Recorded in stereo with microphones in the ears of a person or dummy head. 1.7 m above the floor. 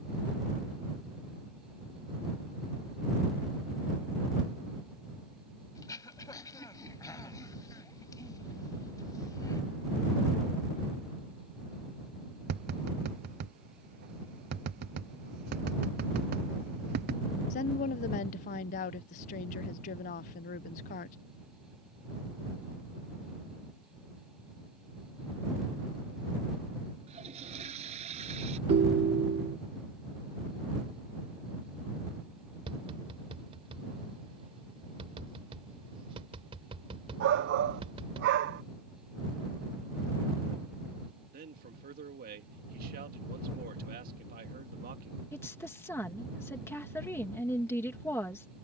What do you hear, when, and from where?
5.8 s throat clearing: 15° left (ahead or behind)
12.5 s tapping: 50° right (ahead or behind)
17.5 s a woman speaking: 30° left (ahead or behind)
27.1 s a toilet flushing: 40° right (ahead or behind)
28.7 s a ringtone: 35° right (ahead or behind)
32.7 s tapping: 30° right (ahead or behind)
37.2 s a shout: 55° right (ahead or behind)
41.3 s a man speaking: 50° right (ahead or behind)
45.3 s a woman speaking: 10° left (ahead or behind)